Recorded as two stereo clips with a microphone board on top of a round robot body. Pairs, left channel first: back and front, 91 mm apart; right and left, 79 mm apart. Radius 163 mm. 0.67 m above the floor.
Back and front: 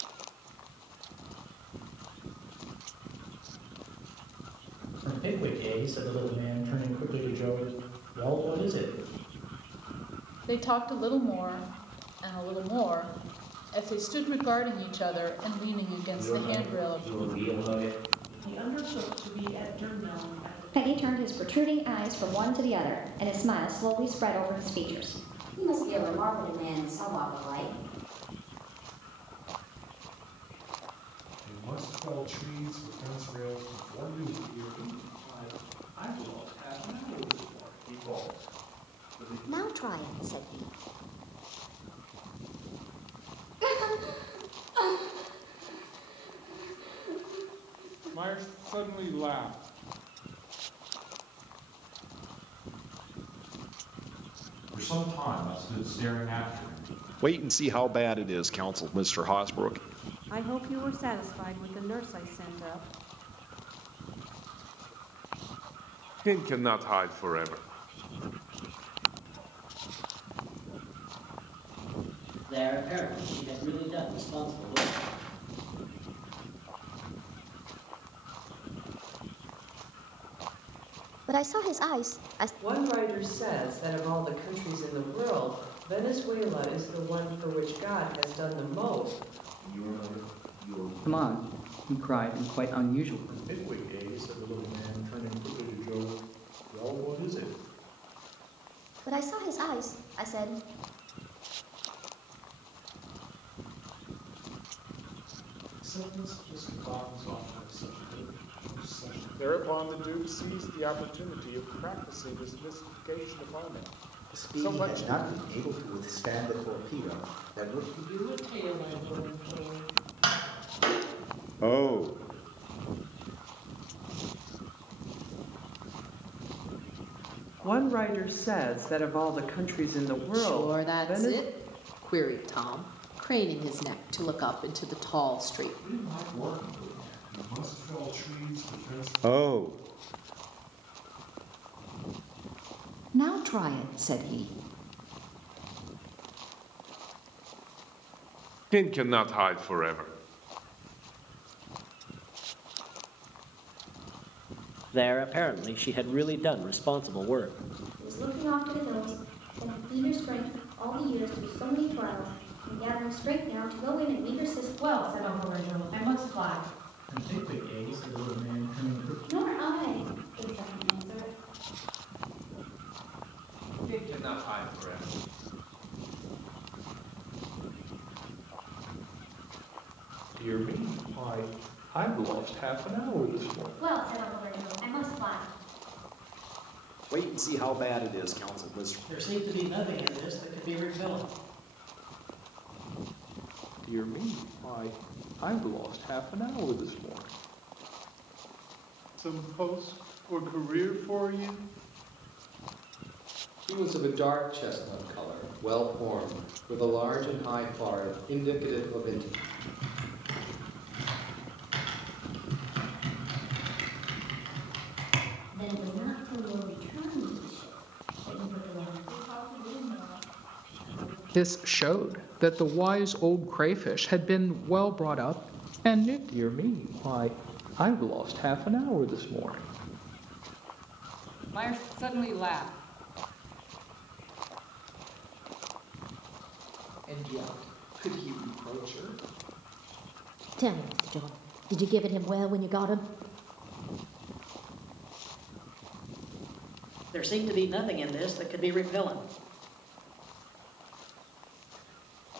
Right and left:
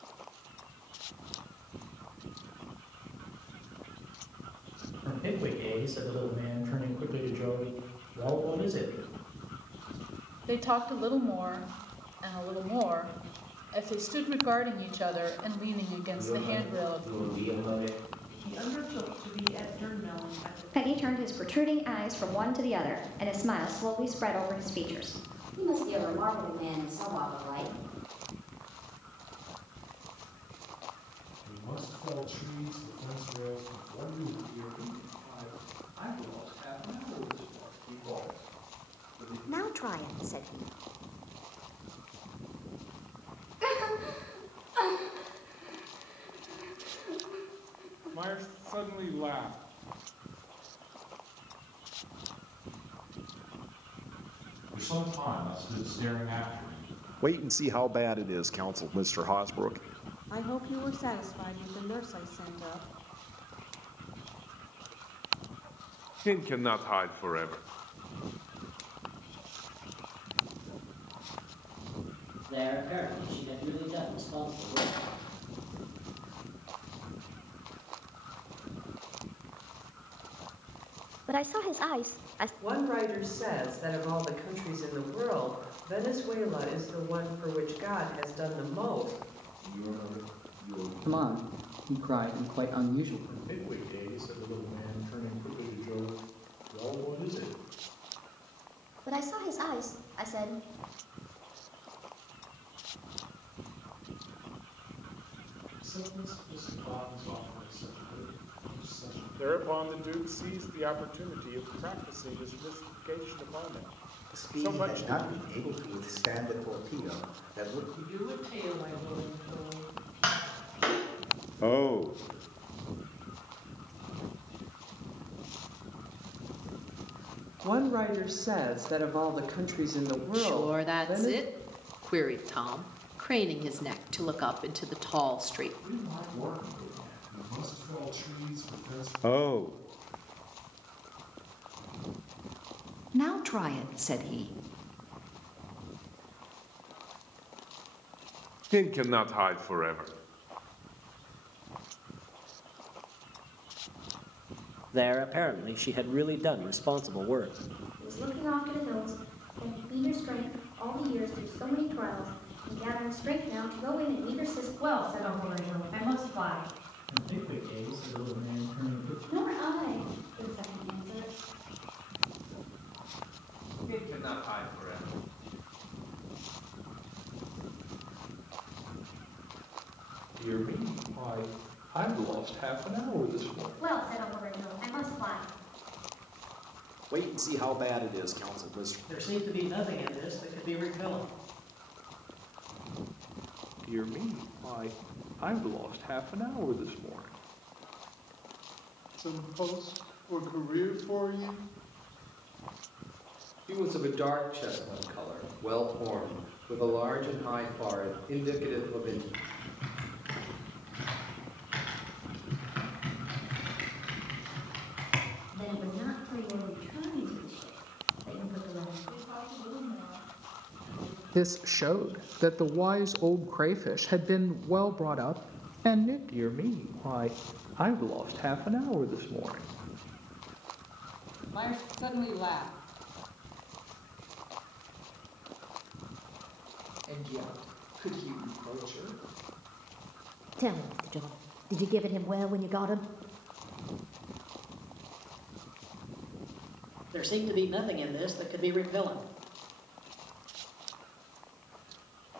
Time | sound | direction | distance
5.0 | a man speaking | 40° left | 4 m
10.5 | a woman speaking | 135° left | 1.8 m
16.1 | a man speaking | 90° left | 9 m
18.4 | a woman speaking | 20° right | 4.5 m
20.7 | a woman speaking | 5° left | 1.5 m
25.6 | a woman speaking | 60° left | 8 m
31.4 | a man speaking | 85° right | 3.5 m
34.5 | a man speaking | 65° left | 8 m
37.9 | a man speaking | 80° left | 8.5 m
39.5 | a woman speaking | 140° right | 1.1 m
43.6 | a gasp | 15° left | 2.5 m
48.1 | a man speaking | 40° left | 1.9 m
54.7 | a man speaking | 105° left | 8 m
57.2 | a man speaking | 85° left | 0.5 m
60.3 | a woman speaking | 65° right | 1.7 m
66.2 | a man speaking | 40° right | 0.8 m
72.5 | a man speaking | 85° left | 9 m
74.8 | a gunshot | 85° right | 1.3 m
81.3 | a woman speaking | 30° left | 0.6 m
82.6 | a woman speaking | 30° left | 3 m
89.6 | a man speaking | 75° left | 10 m
91.0 | a man speaking | 105° left | 1.2 m
93.3 | a man speaking | 50° right | 3 m
99.1 | a woman speaking | 50° left | 1.9 m
105.7 | a man speaking | 85° left | 9 m
109.4 | a man speaking | 140° left | 1.5 m
114.3 | a man speaking | 40° left | 2.5 m
117.9 | a woman speaking | 20° left | 5 m
120.2 | tapping | 25° left | 4.5 m
121.6 | a man speaking | 135° right | 1.0 m
127.6 | a woman speaking | 115° left | 1.4 m
130.3 | a woman speaking | 165° left | 1.1 m
135.8 | a man speaking | 110° left | 8 m
137.3 | a man speaking | 110° left | 5 m
139.2 | a man speaking | 40° right | 0.7 m
143.1 | a woman speaking | 5° left | 1.1 m
148.7 | a man speaking | 75° left | 0.9 m
154.9 | a man speaking | 125° left | 0.8 m
158.0 | a woman speaking | 30° left | 4 m
164.8 | a woman speaking | 40° left | 6.5 m
167.1 | a man speaking | 100° left | 9 m
169.3 | a woman speaking | 70° left | 3.5 m
173.9 | a man speaking | 40° right | 4.5 m
180.4 | a man speaking | 60° left | 2.5 m
183.8 | a woman speaking | 20° right | 7 m
187.1 | a man speaking | 125° left | 1.6 m
189.1 | a man speaking | 20° right | 5.5 m
193.8 | a man speaking | 145° left | 1.2 m
199.2 | a man speaking | 70° right | 2.5 m
203.7 | a man speaking | 30° left | 3 m
209.3 | typing on a keyboard | 20° left | 2.5 m
215.5 | a woman speaking | 10° left | 5 m
219.1 | a woman speaking | 85° left | 7 m
221.3 | a woman speaking | 95° left | 0.6 m
226.3 | a man speaking | 35° left | 0.8 m
231.5 | a man speaking | 100° right | 2 m
237.1 | a woman speaking | 75° left | 2.5 m
240.6 | a woman speaking | 35° left | 0.8 m
247.1 | a man speaking | 105° left | 2 m